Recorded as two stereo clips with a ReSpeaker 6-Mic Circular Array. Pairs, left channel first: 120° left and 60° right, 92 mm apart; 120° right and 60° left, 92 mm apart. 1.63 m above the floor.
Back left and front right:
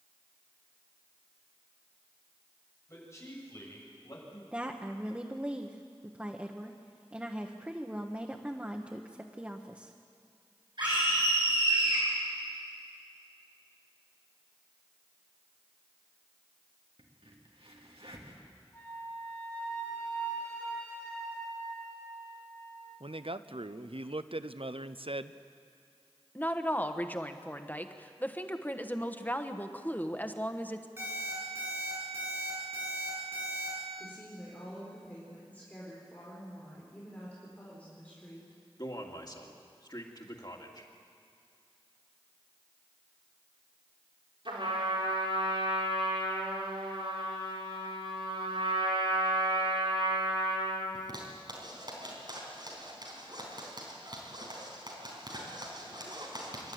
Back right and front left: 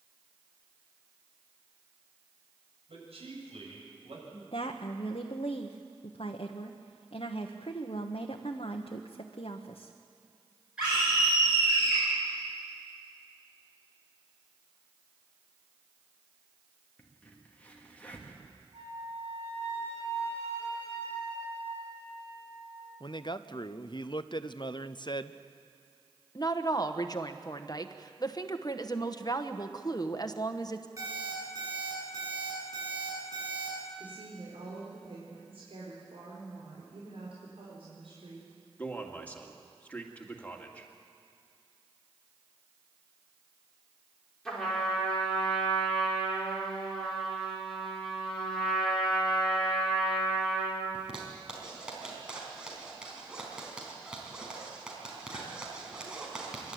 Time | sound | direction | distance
2.9 | a man speaking | 60° left | 7.5 m
4.5 | a woman speaking | 135° right | 1.0 m
10.8 | a scream | 20° right | 8 m
17.0 | a crack | 45° right | 2.5 m
18.7 | a flute | 55° left | 9 m
23.0 | a man speaking | 80° right | 0.7 m
26.4 | a woman speaking | 165° right | 1.2 m
31.0 | an alarm clock | 5° left | 8 m
34.0 | a woman speaking | 45° left | 5 m
38.8 | a man speaking | 165° left | 2 m
44.5 | a trumpet | 35° right | 4 m
51.0 | a zipper | 20° right | 4 m